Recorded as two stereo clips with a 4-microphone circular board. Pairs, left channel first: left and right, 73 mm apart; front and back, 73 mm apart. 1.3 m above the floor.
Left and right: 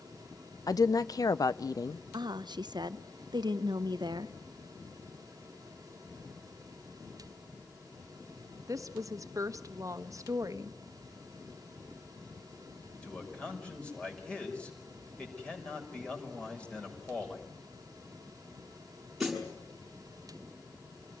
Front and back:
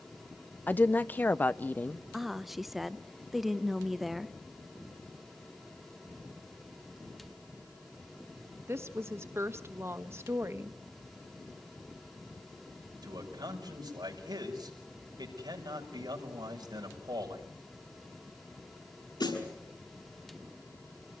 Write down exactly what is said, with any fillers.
I did not care about eating. Ah, she said. They didn't know me there. This was his first long story. To a conscience like his, it cannot be otherwise than appalling.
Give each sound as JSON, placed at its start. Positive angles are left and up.
{"t": 0.7, "sound": "a woman speaking", "azimuth_deg": 65, "distance_m": 0.9}
{"t": 2.1, "sound": "a woman speaking", "azimuth_deg": -95, "distance_m": 0.9}
{"t": 8.7, "sound": "a woman speaking", "azimuth_deg": -130, "distance_m": 1.2}
{"t": 13.0, "sound": "a man speaking", "azimuth_deg": 165, "distance_m": 5.5}
{"t": 19.2, "sound": "a snare drum", "azimuth_deg": -5, "distance_m": 7.5}